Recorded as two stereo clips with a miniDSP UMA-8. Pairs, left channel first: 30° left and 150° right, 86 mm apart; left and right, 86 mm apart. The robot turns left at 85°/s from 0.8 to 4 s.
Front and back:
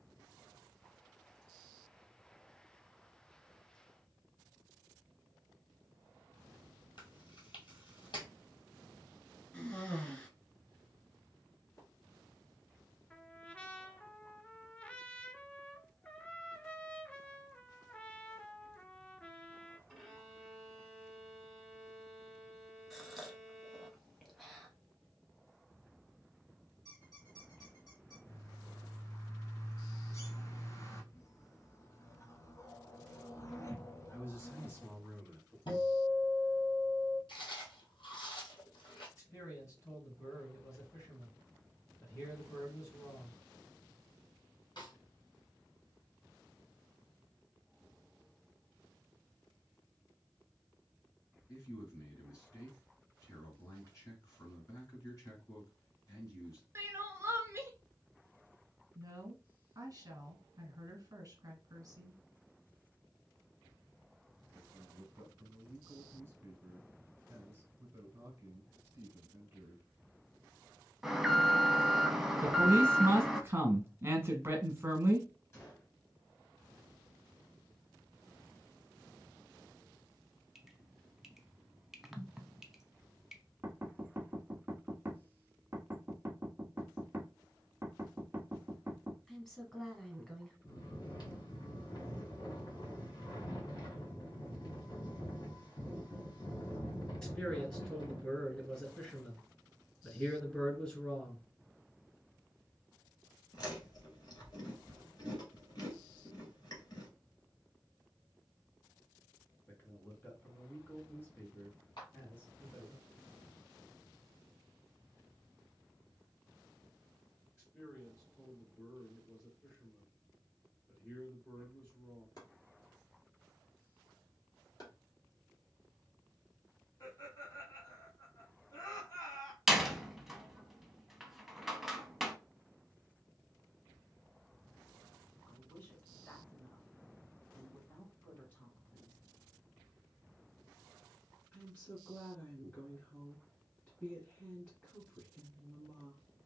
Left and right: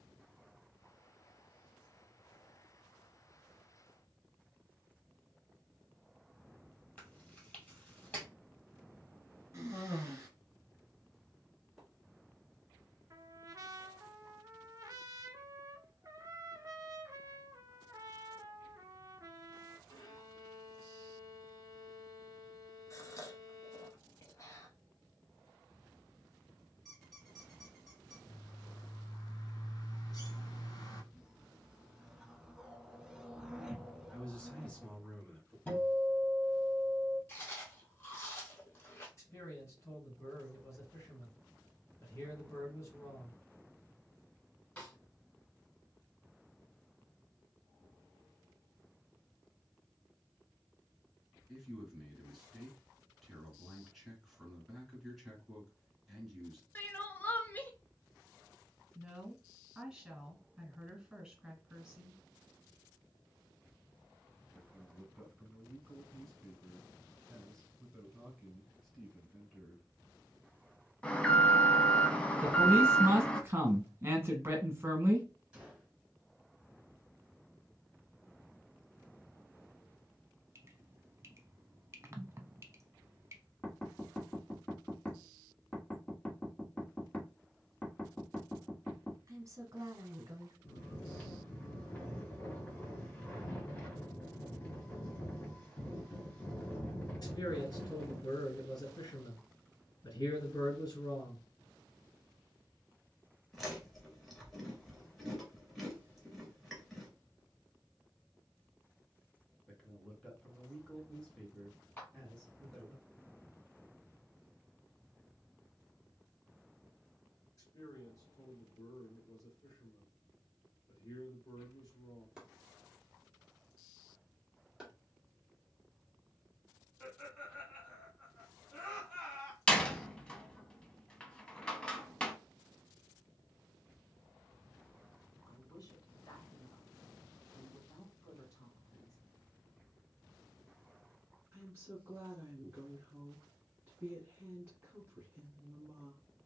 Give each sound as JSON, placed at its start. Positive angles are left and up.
{"t": 7.0, "sound": "chewing", "azimuth_deg": 20, "distance_m": 2.5}
{"t": 9.5, "sound": "a cough", "azimuth_deg": -40, "distance_m": 2.5}
{"t": 11.8, "sound": "a splash", "azimuth_deg": 0, "distance_m": 1.9}
{"t": 13.1, "sound": "a trumpet", "azimuth_deg": -45, "distance_m": 0.5}
{"t": 19.9, "sound": "a violin", "azimuth_deg": 115, "distance_m": 1.6}
{"t": 22.9, "sound": "a gasp", "azimuth_deg": 120, "distance_m": 1.1}
{"t": 26.9, "sound": "a squeak", "azimuth_deg": 5, "distance_m": 2.0}
{"t": 28.3, "sound": "a bird", "azimuth_deg": 75, "distance_m": 1.0}
{"t": 31.1, "sound": "a whoosh", "azimuth_deg": -10, "distance_m": 0.7}
{"t": 34.1, "sound": "a man speaking", "azimuth_deg": 25, "distance_m": 1.8}
{"t": 35.7, "sound": "a guitar", "azimuth_deg": 20, "distance_m": 2.5}
{"t": 37.3, "sound": "chewing", "azimuth_deg": 25, "distance_m": 1.9}
{"t": 39.2, "sound": "a man speaking", "azimuth_deg": 60, "distance_m": 2.0}
{"t": 44.8, "sound": "a snare drum", "azimuth_deg": 20, "distance_m": 2.5}
{"t": 51.5, "sound": "a man speaking", "azimuth_deg": 0, "distance_m": 2.5}
{"t": 56.8, "sound": "crying", "azimuth_deg": 155, "distance_m": 0.7}
{"t": 59.0, "sound": "a woman speaking", "azimuth_deg": -170, "distance_m": 1.8}
{"t": 64.5, "sound": "a man speaking", "azimuth_deg": 175, "distance_m": 1.9}
{"t": 71.0, "sound": "an alarm", "azimuth_deg": 135, "distance_m": 0.7}
{"t": 72.4, "sound": "a man speaking", "azimuth_deg": -120, "distance_m": 1.3}
{"t": 75.5, "sound": "a gunshot", "azimuth_deg": -20, "distance_m": 2.5}
{"t": 80.5, "sound": "dripping", "azimuth_deg": -70, "distance_m": 0.6}
{"t": 83.6, "sound": "knocking", "azimuth_deg": 155, "distance_m": 1.0}
{"t": 89.3, "sound": "a woman speaking", "azimuth_deg": -55, "distance_m": 1.5}
{"t": 90.6, "sound": "snoring", "azimuth_deg": 25, "distance_m": 2.5}
{"t": 97.2, "sound": "a man speaking", "azimuth_deg": 115, "distance_m": 2.5}
{"t": 103.5, "sound": "chewing", "azimuth_deg": 0, "distance_m": 2.0}
{"t": 109.7, "sound": "a man speaking", "azimuth_deg": 25, "distance_m": 1.4}
{"t": 112.0, "sound": "a clap", "azimuth_deg": 25, "distance_m": 2.5}
{"t": 117.6, "sound": "a man speaking", "azimuth_deg": 105, "distance_m": 1.8}
{"t": 122.4, "sound": "chopping", "azimuth_deg": -10, "distance_m": 1.7}
{"t": 127.0, "sound": "laughter", "azimuth_deg": 10, "distance_m": 1.3}
{"t": 129.7, "sound": "a door slam", "azimuth_deg": 135, "distance_m": 0.7}
{"t": 135.5, "sound": "a woman speaking", "azimuth_deg": 90, "distance_m": 1.9}
{"t": 141.5, "sound": "a woman speaking", "azimuth_deg": -40, "distance_m": 2.0}